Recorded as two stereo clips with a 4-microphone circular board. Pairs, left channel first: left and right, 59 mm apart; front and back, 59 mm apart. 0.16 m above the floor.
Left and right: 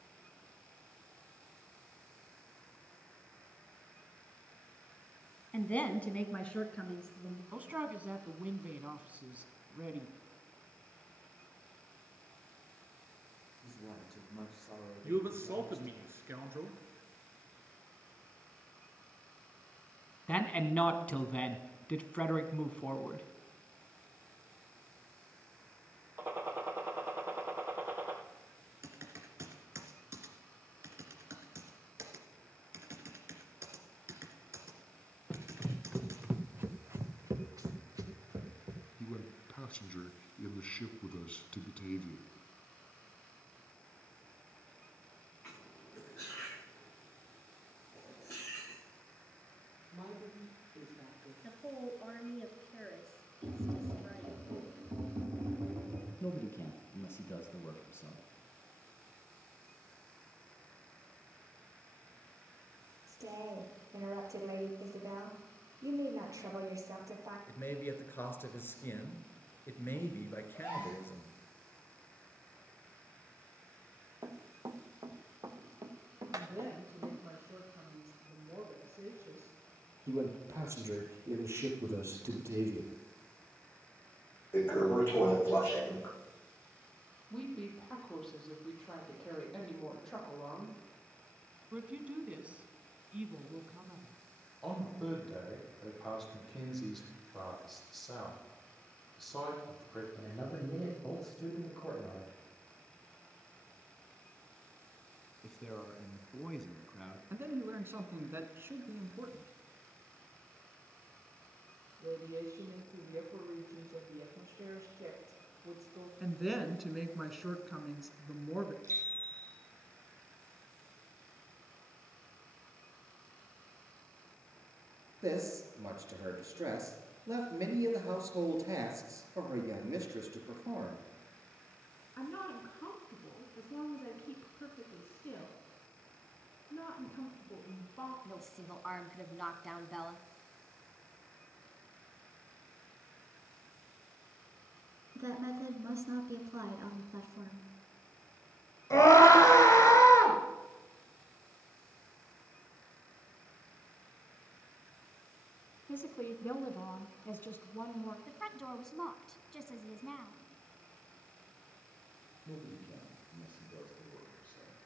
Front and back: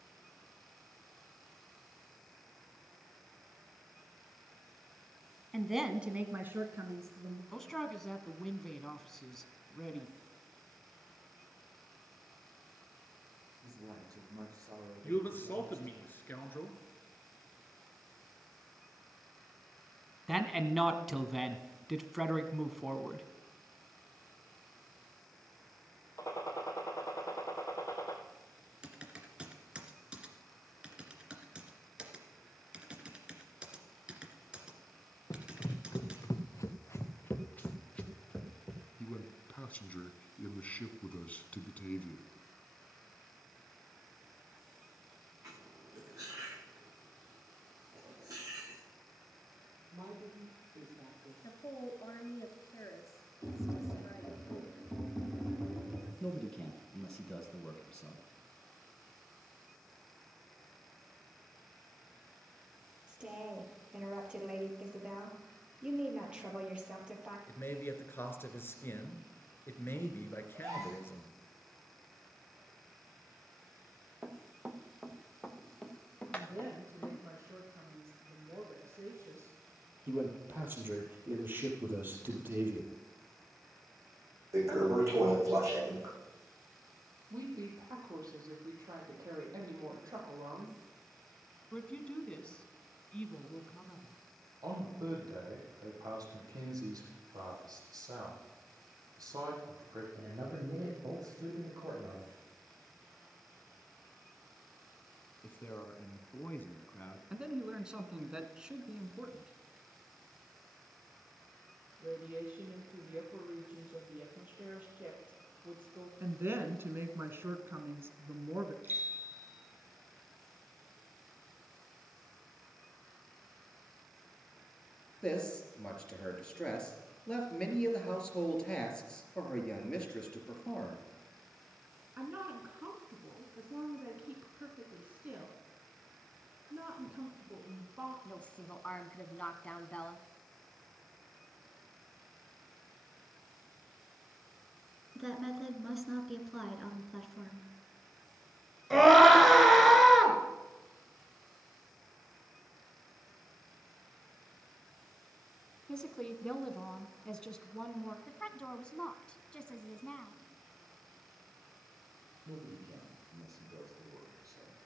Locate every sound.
5.5 s a woman speaking: 80° left, 1.1 m; by 7.4 s 165° left, 2.0 m
7.5 s a man speaking: 75° right, 1.1 m
13.6 s a man speaking: 175° left, 5.5 m
15.0 s a man speaking: 50° right, 1.9 m
20.3 s a man speaking: 95° left, 1.1 m
26.2 s a gunshot: 35° right, 2.5 m
28.8 s typing on a keyboard: 110° right, 2 m
35.3 s running footsteps: 20° left, 1.2 m; by 38.8 s 80° right, 2 m
39.0 s a man speaking: 40° left, 1.1 m
45.4 s cutlery clinking: 155° left, 10 m
49.9 s a woman speaking: 165° right, 6 m
51.4 s a woman speaking: 5° left, 2 m
53.4 s tapping: 90° right, 5 m
56.2 s a man speaking: 80° left, 1.7 m
63.1 s a woman speaking: 105° right, 4 m
67.5 s a man speaking: 45° left, 2 m
70.5 s a gasp: 150° left, 5.5 m
74.2 s running footsteps: 115° right, 2 m; by 77.2 s 60° right, 3 m
76.3 s a woman speaking: 140° right, 5.5 m
80.1 s a man speaking: 125° right, 3.5 m
84.5 s a toilet flushing: 145° left, 8 m
87.3 s a woman speaking: 170° left, 4.5 m
91.7 s a woman speaking: 50° right, 1.5 m
94.6 s a man speaking: 175° left, 7.5 m
100.1 s a man speaking: 170° left, 7 m
105.4 s a man speaking: 10° left, 1.3 m
107.3 s a man speaking: 110° right, 1.6 m
112.0 s a woman speaking: 120° right, 3.5 m
116.2 s a woman speaking: 175° right, 1.5 m
118.8 s a bicycle bell: 125° right, 4.5 m
125.2 s a man speaking: 75° right, 3.5 m
132.2 s a woman speaking: 125° left, 2.0 m
138.2 s a woman speaking: 15° left, 1.0 m
145.2 s a woman speaking: 95° right, 2 m
148.9 s a scream: 85° left, 2.5 m
155.9 s a woman speaking: 70° left, 1.4 m
158.3 s a woman speaking: 25° left, 1.0 m
162.4 s a man speaking: 150° left, 5 m